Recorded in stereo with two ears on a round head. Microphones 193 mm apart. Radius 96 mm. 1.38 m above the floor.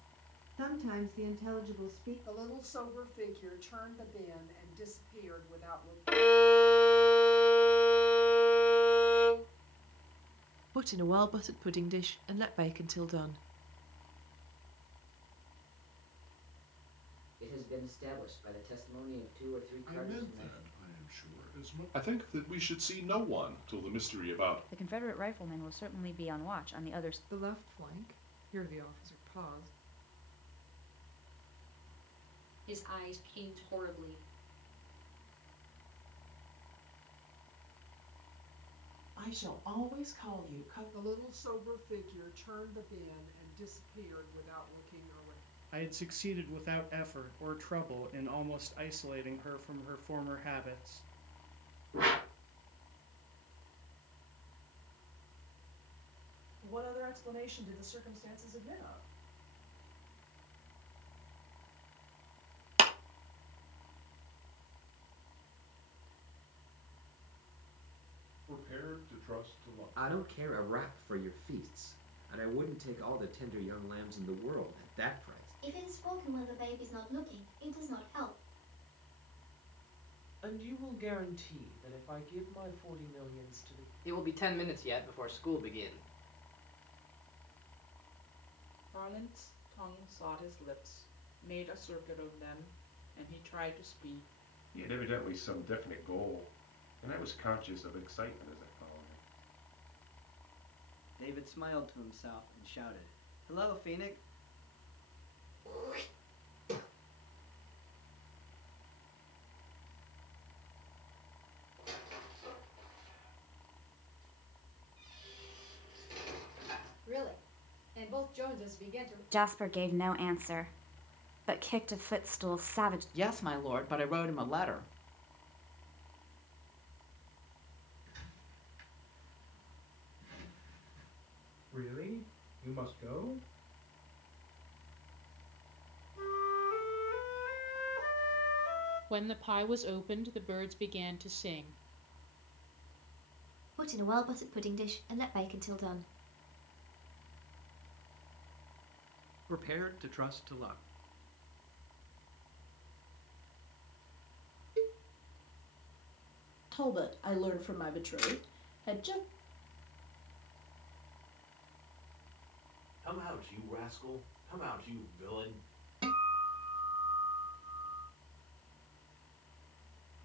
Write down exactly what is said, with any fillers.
Sometimes the intelligible speak. The little sober figure turned the bin and disappeared without looking. Put in a well-buttered pudding dish and let bake until done. It has been established by the testimony of two or three cardinals. I meant that, I am sure. As I think that we should see no one till the mystery about... The Confederate riflemen will certainly be on watch on the other... The left flank. Here the officer paused. His eyes pained horribly. I shall always call you... The little sober figure turned the bin and disappeared without looking around. I had succeeded without effort or trouble in almost isolating her from her former habits. What other explanation did the circumstances admit of? Prepared to trust to luck. I don't care a rap for your feasts, and I wouldn't take all the tender young lambs in the world at that price. If it is spoken when the baby is not looking, it does not help. And you will guarantee that if I give my forty millions to the... It will be ten minutes yet before school begins. Harlan's tongue sought his lips, made a circuit of them, and he tried to speak. He had evidently some definite goal, and I was conscious of excitement as I followed him. David smiled to himself and shouted, "Hello, Phoenix." Really? And both Joneses began to... Jasper gave no answer, but kicked a footstool savagely. Yes, my lord, but I wrote him a letter. Really? You must go? When the pie was opened, the birds began to sing. Put in a well-buttered pudding dish and let bake until done. Prepared to trust to luck. Talbot, I learned from my betrothed, had just... Come out, you rascal. Come out, you villain.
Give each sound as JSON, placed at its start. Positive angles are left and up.
{"t": 0.6, "sound": "a woman speaking", "side_deg": -70, "distance_m": 1.5}
{"t": 2.2, "sound": "a woman speaking", "side_deg": 0, "distance_m": 3.0}
{"t": 6.1, "sound": "a violin", "side_deg": 5, "distance_m": 0.7}
{"t": 10.8, "sound": "a woman speaking", "side_deg": -65, "distance_m": 0.7}
{"t": 17.4, "sound": "a man speaking", "side_deg": -65, "distance_m": 4.5}
{"t": 19.9, "sound": "a man speaking", "side_deg": -65, "distance_m": 3.0}
{"t": 21.9, "sound": "a man speaking", "side_deg": -30, "distance_m": 2.5}
{"t": 24.7, "sound": "a woman speaking", "side_deg": 5, "distance_m": 0.8}
{"t": 27.3, "sound": "a woman speaking", "side_deg": -55, "distance_m": 1.0}
{"t": 32.7, "sound": "a woman speaking", "side_deg": -65, "distance_m": 2.5}
{"t": 39.2, "sound": "a woman speaking", "side_deg": -40, "distance_m": 7.0}
{"t": 40.9, "sound": "a woman speaking", "side_deg": -80, "distance_m": 2.5}
{"t": 45.7, "sound": "a man speaking", "side_deg": -45, "distance_m": 1.0}
{"t": 51.9, "sound": "a whoosh", "side_deg": -55, "distance_m": 6.5}
{"t": 56.6, "sound": "a woman speaking", "side_deg": -30, "distance_m": 7.0}
{"t": 62.8, "sound": "a clap", "side_deg": -30, "distance_m": 1.2}
{"t": 68.5, "sound": "a man speaking", "side_deg": -35, "distance_m": 6.5}
{"t": 70.0, "sound": "a man speaking", "side_deg": -55, "distance_m": 1.5}
{"t": 75.6, "sound": "a woman speaking", "side_deg": -55, "distance_m": 6.0}
{"t": 80.4, "sound": "a woman speaking", "side_deg": 0, "distance_m": 3.0}
{"t": 84.0, "sound": "a man speaking", "side_deg": 10, "distance_m": 3.5}
{"t": 88.9, "sound": "a woman speaking", "side_deg": 40, "distance_m": 3.0}
{"t": 94.7, "sound": "a man speaking", "side_deg": 75, "distance_m": 2.0}
{"t": 101.2, "sound": "a man speaking", "side_deg": 65, "distance_m": 1.7}
{"t": 105.7, "sound": "throat clearing", "side_deg": -35, "distance_m": 5.0}
{"t": 111.8, "sound": "a squeak", "side_deg": -20, "distance_m": 4.5}
{"t": 117.1, "sound": "a woman speaking", "side_deg": -35, "distance_m": 4.5}
{"t": 119.3, "sound": "a woman speaking", "side_deg": -10, "distance_m": 0.9}
{"t": 123.1, "sound": "a woman speaking", "side_deg": 5, "distance_m": 1.4}
{"t": 128.1, "sound": "a squeak", "side_deg": -55, "distance_m": 6.0}
{"t": 131.7, "sound": "a man speaking", "side_deg": -20, "distance_m": 5.5}
{"t": 136.2, "sound": "a flute", "side_deg": 55, "distance_m": 3.0}
{"t": 139.1, "sound": "a woman speaking", "side_deg": -30, "distance_m": 0.8}
{"t": 143.8, "sound": "a woman speaking", "side_deg": -80, "distance_m": 1.6}
{"t": 149.5, "sound": "a man speaking", "side_deg": -75, "distance_m": 1.2}
{"t": 154.8, "sound": "a cowbell", "side_deg": -45, "distance_m": 0.6}
{"t": 156.7, "sound": "a woman speaking", "side_deg": 20, "distance_m": 1.9}
{"t": 158.2, "sound": "a camera shutter", "side_deg": 80, "distance_m": 2.0}
{"t": 163.0, "sound": "a man speaking", "side_deg": -40, "distance_m": 7.5}
{"t": 166.0, "sound": "a guitar", "side_deg": -25, "distance_m": 0.6}